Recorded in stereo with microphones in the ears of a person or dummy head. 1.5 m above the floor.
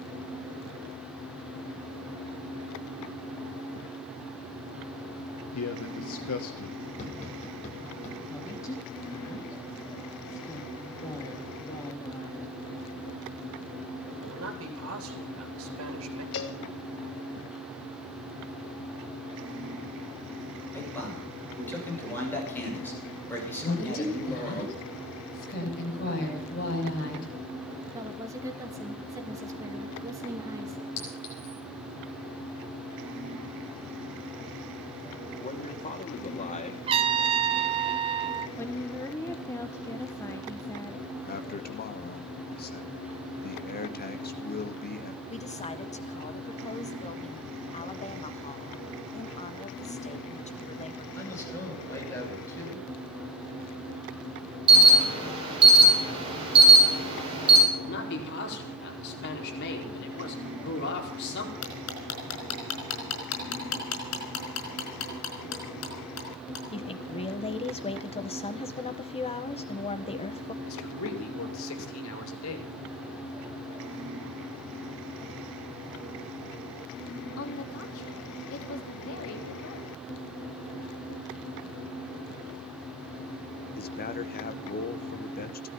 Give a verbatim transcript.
He has a disgusting. It would not be possible without the Spanish menu. Hey, Bob, we took him to Wineback, Kansas, where he soon had a new world. Scope inquired, wide-eyed. Propósito próximo, said Missus Brennan, listening eyes. When your father was alive. When he heard he had failed to get a fight, he said, after tomorrow, he said, the air tanks will be empty. We decided to call the proposed building Alabama Hall in honor of the state in which we were living. I must go, I have it too. Not be possible without the Spanish maid, and it wasn't pulled off or something. You think real ladies wait until the sun has been up a few hours and warmed the earth for? Mister Greeley worked sixteen hours a day. On the contrary, it was very hard. Does Batter have roll from the bench to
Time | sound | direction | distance
5.5 | a man speaking | 80° left | 1.3 m
7.0 | tapping | 40° left (ahead or behind) | 5.5 m
8.3 | a woman speaking | 20° left (ahead or behind) | 3 m
14.2 | a man speaking | 85° right | 3 m
16.3 | a cowbell | 70° left (ahead or behind) | 3 m
20.7 | a man speaking | 15° left (ahead or behind) | 8 m
23.6 | a woman speaking | 55° left (ahead or behind) | 7 m
27.9 | a woman speaking | 15° right (ahead or behind) | 2.5 m
31.0 | a clink | 70° left (ahead or behind) | 8.5 m
35.4 | a man speaking | 35° left (ahead or behind) | 1.8 m
36.9 | a trumpet | 25° right (ahead or behind) | 1.2 m
38.6 | a woman speaking | 15° left (ahead or behind) | 1.1 m
41.2 | a man speaking | 45° left (ahead or behind) | 1.8 m
45.3 | a woman speaking | 30° left (ahead or behind) | 1.6 m
51.1 | a man speaking | 20° left (ahead or behind) | 7 m
54.7 | an alarm | 25° right (ahead or behind) | 7.5 m
57.7 | a man speaking | 60° left (ahead or behind) | 4.5 m
61.6 | cutlery clinking | 80° left | 5 m
66.7 | a woman speaking | 25° left (ahead or behind) | 1.4 m
70.6 | a man speaking | 75° left (ahead or behind) | 3 m
77.4 | a woman speaking | 75° left (ahead or behind) | 2.5 m
83.8 | a man speaking | 45° left (ahead or behind) | 1.3 m